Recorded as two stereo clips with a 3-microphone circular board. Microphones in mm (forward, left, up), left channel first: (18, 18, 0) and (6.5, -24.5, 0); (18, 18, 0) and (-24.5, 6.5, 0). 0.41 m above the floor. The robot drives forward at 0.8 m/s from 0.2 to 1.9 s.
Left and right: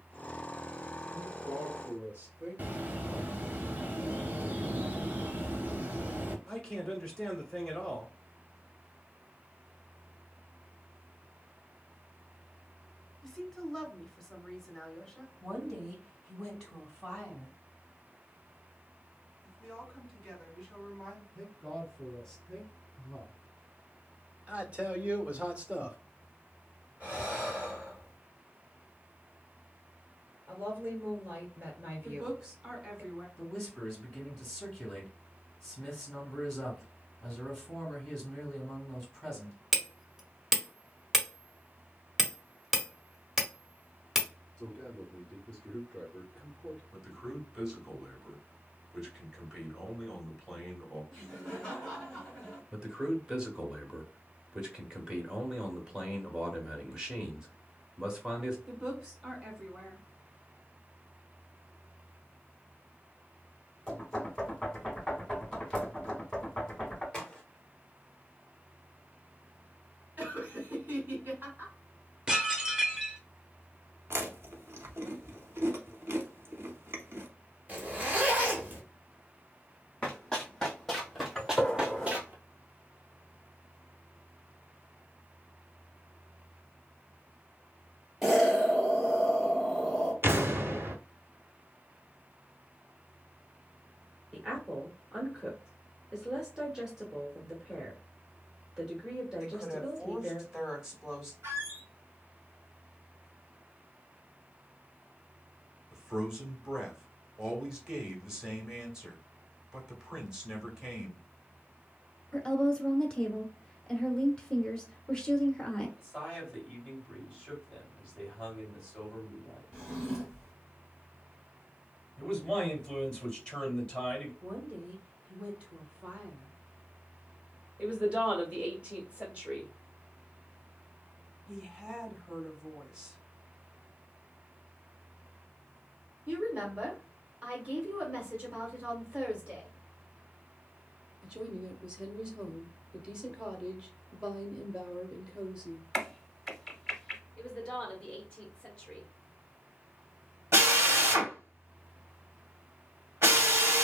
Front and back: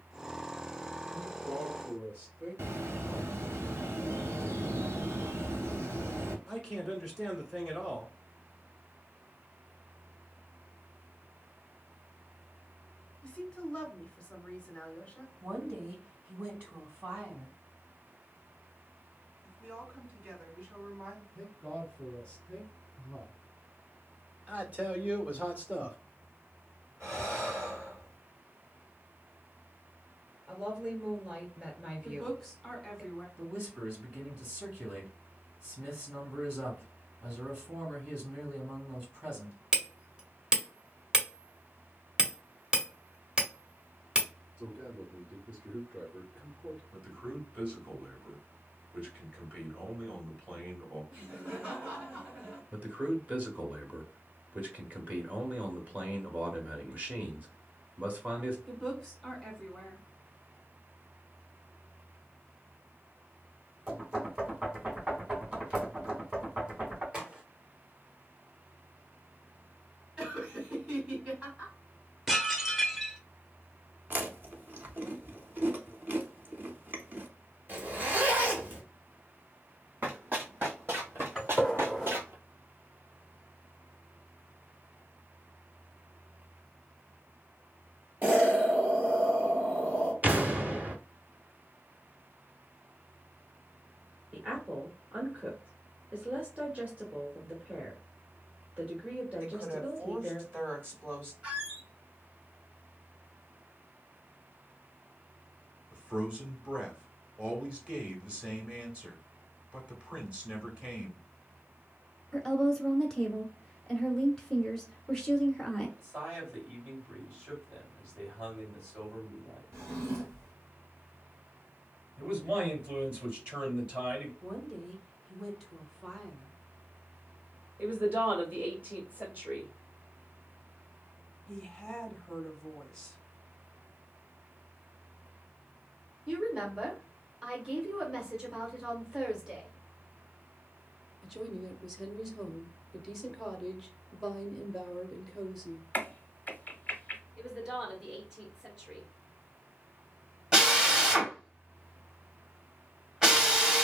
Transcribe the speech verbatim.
I can't understand the thing at all. You seem to love me for some reason, Alyosha. One day, he went to a fire. If we all come together, we shall remind... Thank God for us. Thank God. I tell you, it was hot stuff. A lovely moonlight met my view. The books are everywhere. The whisper is beginning to circulate. Smith's number is up. As a reformer, he is merely among those present. So undoubtedly did Mister Hoopdriver comport with the crude physical labor, which can compete only on the plane of with the crude physical labor, which can compete only on the plane of automatic machines, must find its... The books are everywhere. The apple, uncooked, is less digestible than the pear. The degree of digestibility there... their explosion. The frozen breath always gave the same answer, but the prince never came. Her elbows were on the table, and her linked fingers were shielding her eyes. The sigh of the evening breeze shook them as they hung in the silver moonlight. It was my influence which turned the tide. One day, he went to a fire. It was the dawn of the eighteenth century. He had heard a voice. You remember? I gave you a message about it on Thursday. Adjoining it was Henry's home, a decent cottage, vine-embowered and cozy. It was the dawn of the eighteenth century.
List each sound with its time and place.
1.1 s a man speaking: 105° right, 1.0 m; by 3.3 s 150° right, 1.2 m
2.6 s a bird: 150° right, 0.6 m
6.5 s a man speaking: 125° left, 1.1 m
13.2 s a woman speaking: 15° left, 0.8 m
15.4 s a woman speaking: 165° left, 1.9 m
19.4 s a woman speaking: 160° left, 2 m
21.4 s a man speaking: 15° left, 1.1 m
24.5 s a man speaking: 145° right, 0.9 m
27.0 s breathing: 160° right, 1.5 m
30.5 s a woman speaking: 100° right, 1.7 m
32.0 s a woman speaking: 65° right, 1.1 m
33.4 s a man speaking: 160° left, 2 m
39.7 s hammering: 175° right, 0.7 m
44.6 s a man speaking: 155° left, 1.6 m
46.9 s a man speaking: straight behind, 1.6 m
51.1 s laughter: 160° left, 1.0 m
52.7 s a man speaking: 170° right, 1.0 m
58.7 s a woman speaking: 60° right, 1.2 m
63.9 s knocking: 150° left, 1.4 m
67.1 s a crack: 145° left, 2 m
70.2 s laughter: 115° right, 1.7 m
72.3 s dishes clattering: 100° right, 0.7 m
74.1 s chewing: 125° right, 0.6 m
77.7 s a zipper: 145° right, 1.1 m
80.0 s running footsteps: 150° left, 1.4 m; by 82.3 s 150° right, 0.8 m
81.3 s a gunshot: 140° left, 1.1 m
88.2 s an explosion: 170° left, 1.3 m
90.2 s an explosion: 120° right, 0.6 m
94.3 s a woman speaking: 170° right, 0.9 m
99.4 s a woman speaking: straight behind, 1.5 m
101.4 s a squeak: 105° right, 1.4 m
105.9 s a man speaking: 165° right, 1.1 m
112.3 s a woman speaking: 80° left, 0.9 m
116.0 s a man speaking: 175° left, 2 m
119.7 s a drawer: straight behind, 1.5 m
122.2 s a man speaking: 145° left, 2.0 m
124.4 s a woman speaking: 75° right, 1.1 m
127.8 s a woman speaking: 145° right, 1.2 m
131.5 s a woman speaking: 45° right, 0.8 m
136.3 s a woman speaking: 110° right, 0.9 m
141.2 s a woman speaking: 85° right, 0.7 m
145.9 s a crack: straight ahead, 0.6 m
147.4 s a woman speaking: 130° left, 1.2 m
150.5 s a drill: 95° right, 0.7 m